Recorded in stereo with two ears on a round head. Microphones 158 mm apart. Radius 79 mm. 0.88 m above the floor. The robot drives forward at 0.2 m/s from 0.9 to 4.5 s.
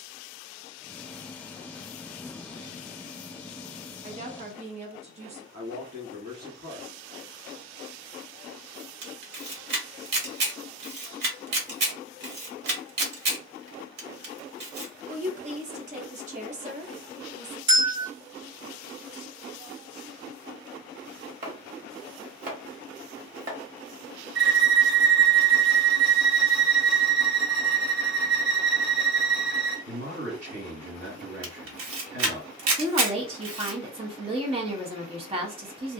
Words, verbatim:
I doubt our being able to do so. I walked into Mercy Park. Will you please to take this chair, sir? A moderate change in that direction. And up. Sooner or late, you find that some familiar mannerism of your spouse displeases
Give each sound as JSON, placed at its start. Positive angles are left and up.
{"t": 4.0, "sound": "a woman speaking", "side_deg": -40, "distance_m": 0.9}
{"t": 5.5, "sound": "a man speaking", "side_deg": -60, "distance_m": 1.6}
{"t": 9.0, "sound": "a camera shutter", "side_deg": -60, "distance_m": 0.9}
{"t": 15.1, "sound": "a woman speaking", "side_deg": -40, "distance_m": 0.7}
{"t": 17.7, "sound": "a bell", "side_deg": -35, "distance_m": 1.8}
{"t": 21.4, "sound": "chopping", "side_deg": -45, "distance_m": 1.0}
{"t": 24.4, "sound": "a violin", "side_deg": -60, "distance_m": 1.1}
{"t": 29.9, "sound": "a man speaking", "side_deg": -70, "distance_m": 1.8}
{"t": 31.4, "sound": "a camera shutter", "side_deg": -80, "distance_m": 0.8}
{"t": 32.8, "sound": "a woman speaking", "side_deg": -30, "distance_m": 1.0}